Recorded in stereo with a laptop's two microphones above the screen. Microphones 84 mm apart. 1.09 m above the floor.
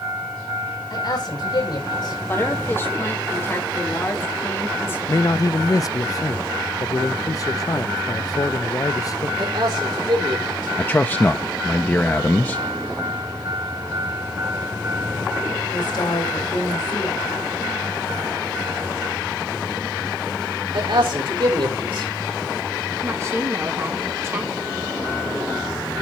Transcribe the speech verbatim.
I asked him to give me a house. Butterfish might contact a large paying customer. May not even this be a friend, but will increase your triumph by affording a wider scope. I asked him to give me a house. I trust not, my dear Adams. The stars within the sea. I asked him to give me a piece. Much you know how to protect.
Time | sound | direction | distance
0.9 | a man speaking | 60° left (ahead or behind) | 4.5 m
2.3 | a woman speaking | 30° left (ahead or behind) | 2 m
5.1 | a man speaking | 45° left (ahead or behind) | 0.5 m
9.4 | a man speaking | 80° right | 4 m
10.8 | a man speaking | 25° left (ahead or behind) | 0.6 m
15.7 | a woman speaking | 70° left (ahead or behind) | 3.5 m
20.7 | a man speaking | 80° right | 3 m
23.0 | a woman speaking | 30° right (ahead or behind) | 1.6 m